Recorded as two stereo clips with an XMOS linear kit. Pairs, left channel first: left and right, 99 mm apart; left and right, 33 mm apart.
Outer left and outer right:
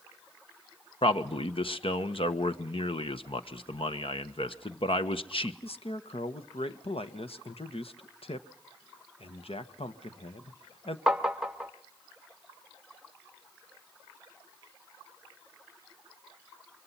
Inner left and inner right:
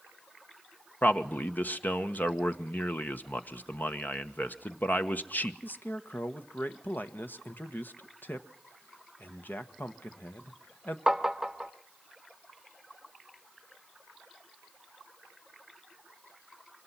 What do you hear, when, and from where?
1.0 s a man speaking: 65° left (ahead or behind), 1.3 m
5.6 s a man speaking: 75° left (ahead or behind), 1.3 m
11.1 s tapping: 5° right (ahead or behind), 1.0 m